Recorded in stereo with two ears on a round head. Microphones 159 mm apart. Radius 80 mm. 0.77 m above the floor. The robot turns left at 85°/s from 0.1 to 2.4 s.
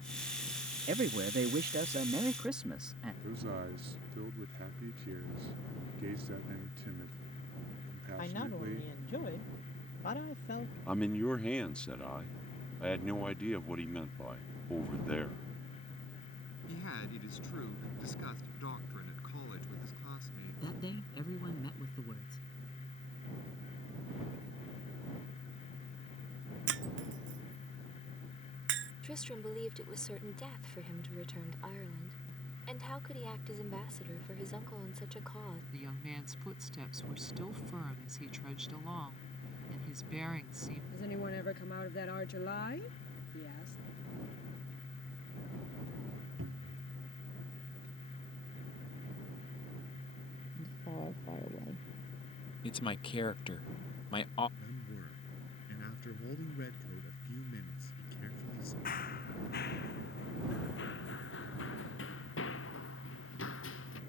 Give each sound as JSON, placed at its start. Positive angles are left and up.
{"t": 0.9, "sound": "a man speaking", "azimuth_deg": -45}
{"t": 3.2, "sound": "a man speaking", "side_deg": -60}
{"t": 8.2, "sound": "a man speaking", "side_deg": 45}
{"t": 10.8, "sound": "a man speaking", "side_deg": 5}
{"t": 16.7, "sound": "a woman speaking", "side_deg": 85}
{"t": 20.6, "sound": "a man speaking", "side_deg": 25}
{"t": 26.7, "sound": "breaking glass", "side_deg": -80}
{"t": 29.0, "sound": "a woman speaking", "side_deg": 5}
{"t": 35.7, "sound": "a woman speaking", "side_deg": 0}
{"t": 40.9, "sound": "a woman speaking", "side_deg": 55}
{"t": 46.4, "sound": "a cupboard door", "side_deg": -85}
{"t": 50.5, "sound": "a woman speaking", "side_deg": 25}
{"t": 52.6, "sound": "a man speaking", "side_deg": 30}
{"t": 54.6, "sound": "a man speaking", "side_deg": 60}
{"t": 58.9, "sound": "running footsteps", "side_deg": 55}